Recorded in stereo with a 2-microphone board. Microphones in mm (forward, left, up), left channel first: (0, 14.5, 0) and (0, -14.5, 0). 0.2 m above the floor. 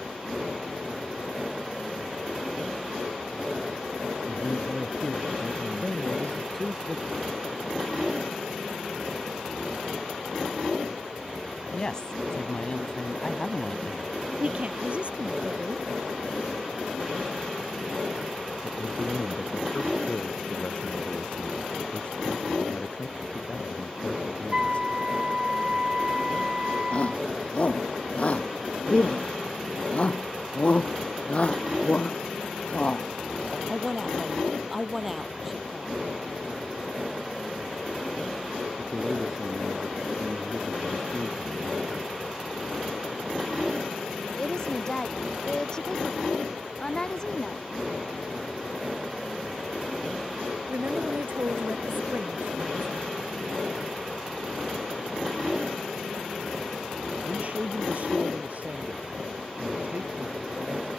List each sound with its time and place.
4.2 s a man speaking: 35° left (ahead or behind); by 6.5 s 50° left (ahead or behind)
5.8 s a man speaking: 5° left (ahead or behind)
11.7 s a woman speaking: 30° left (ahead or behind)
14.4 s a woman speaking: 45° right (ahead or behind)
18.6 s a man speaking: 45° left (ahead or behind)
24.5 s a flute: 25° right (ahead or behind)
26.9 s a shout: 40° left (ahead or behind)
33.7 s a woman speaking: 5° right (ahead or behind)
38.8 s a man speaking: 20° right (ahead or behind)
44.3 s a woman speaking: 20° left (ahead or behind)
50.7 s a woman speaking: 85° right
57.2 s a man speaking: 55° right (ahead or behind)